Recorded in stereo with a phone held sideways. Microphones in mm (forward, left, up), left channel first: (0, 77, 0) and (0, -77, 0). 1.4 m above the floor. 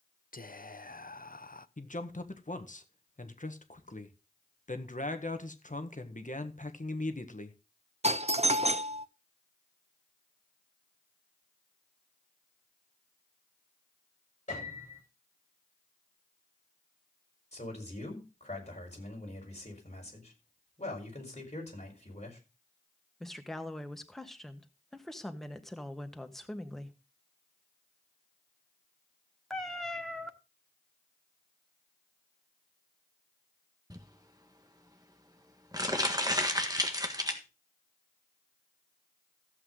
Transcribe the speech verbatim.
Dare. He jumped up at once and dressed quickly, then dragged out his trunk and began packing immediately. "So it is you?" cried the herdsman when he had received the message. "Well, you can sleep here tonight if you wish." Mister Galloway was questioned, and for some minutes it all went on swimmingly.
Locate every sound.
0.3 s whispering: 65° left (ahead or behind), 0.7 m
1.8 s a man speaking: 55° left (ahead or behind), 1.4 m
8.0 s a doorbell: 45° right (ahead or behind), 0.6 m
14.5 s a piano: 45° left (ahead or behind), 9.5 m
17.5 s a man speaking: 50° left (ahead or behind), 5 m
23.2 s a woman speaking: centre (ahead or behind), 1.4 m
29.5 s a cat meowing: centre (ahead or behind), 1.1 m
33.9 s crumpling: 25° right (ahead or behind), 1.7 m